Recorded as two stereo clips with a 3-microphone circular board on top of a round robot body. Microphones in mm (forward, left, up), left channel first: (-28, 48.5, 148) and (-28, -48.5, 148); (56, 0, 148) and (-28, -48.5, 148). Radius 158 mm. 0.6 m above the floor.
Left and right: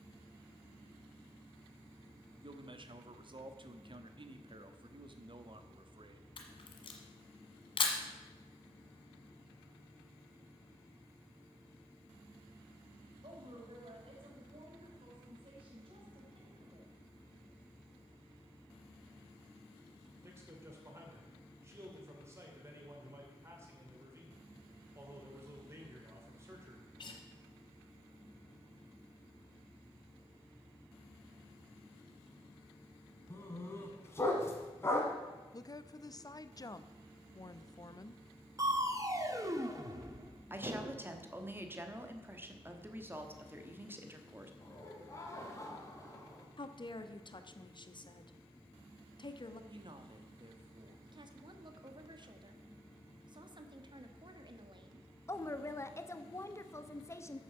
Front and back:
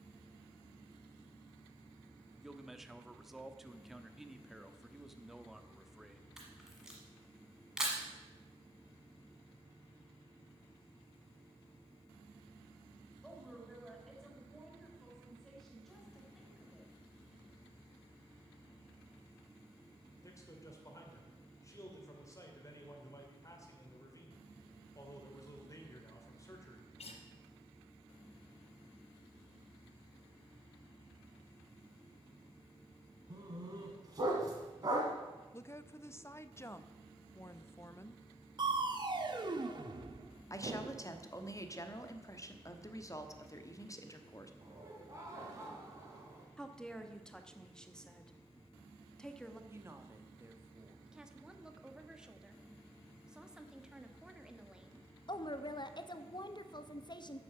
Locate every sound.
2.4 s a man speaking: 65° right, 1.2 m
6.4 s a camera shutter: 125° left, 1.2 m
13.2 s a woman speaking: 65° right, 6 m
20.2 s a man speaking: 25° right, 2.5 m
27.0 s a guitar: 45° left, 1.1 m
33.3 s a dog barking: 155° left, 1.4 m
35.5 s a woman speaking: 75° left, 0.7 m
38.6 s crushing: 135° right, 1.5 m
40.5 s a woman speaking: 25° right, 1.3 m
44.6 s laughter: 150° left, 2.5 m
46.6 s a woman speaking: 110° left, 1.1 m
49.7 s a woman speaking: 90° right, 1.5 m
51.1 s a woman speaking: 70° right, 1.4 m
55.3 s a woman speaking: 40° left, 0.9 m